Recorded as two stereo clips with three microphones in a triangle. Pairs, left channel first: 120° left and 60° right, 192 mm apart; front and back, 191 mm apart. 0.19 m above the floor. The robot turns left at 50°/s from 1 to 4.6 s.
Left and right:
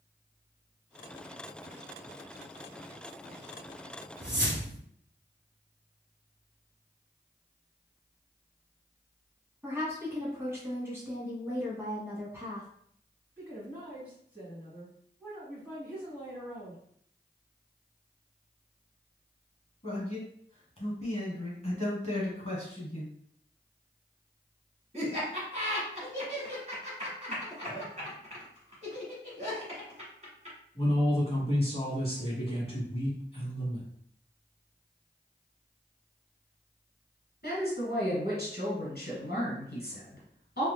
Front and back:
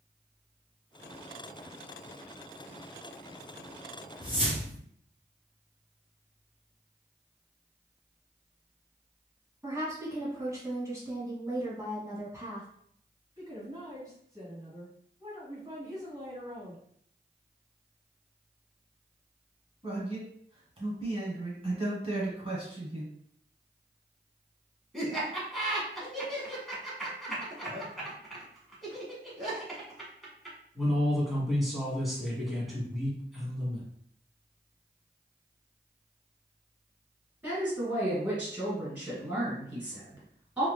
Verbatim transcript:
Perhaps we can approach their understanding later by another path. Speaking of knives, said another, why don't we find his and lie it around? Rocket, don't be angry. I don't dare to question you. When all the company saw this, they began to weep and lament. That is the way in which children should learn, he said.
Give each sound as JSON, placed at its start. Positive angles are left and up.
{"t": 4.2, "sound": "a whoosh", "azimuth_deg": -40, "distance_m": 0.7}
{"t": 9.6, "sound": "a woman speaking", "azimuth_deg": -125, "distance_m": 1.3}
{"t": 13.4, "sound": "a woman speaking", "azimuth_deg": -130, "distance_m": 1.8}
{"t": 19.8, "sound": "a man speaking", "azimuth_deg": 145, "distance_m": 1.7}
{"t": 24.9, "sound": "laughter", "azimuth_deg": -90, "distance_m": 1.7}
{"t": 30.8, "sound": "a man speaking", "azimuth_deg": 90, "distance_m": 1.7}
{"t": 37.4, "sound": "a woman speaking", "azimuth_deg": 100, "distance_m": 2.0}